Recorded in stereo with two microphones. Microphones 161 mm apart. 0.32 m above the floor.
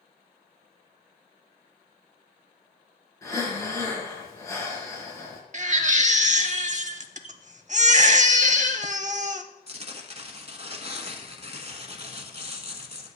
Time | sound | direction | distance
3.2 | breathing | 20° left (ahead or behind) | 3.5 m
5.5 | a baby crying | 50° right (ahead or behind) | 0.6 m
9.7 | tearing paper | 40° right (ahead or behind) | 1.0 m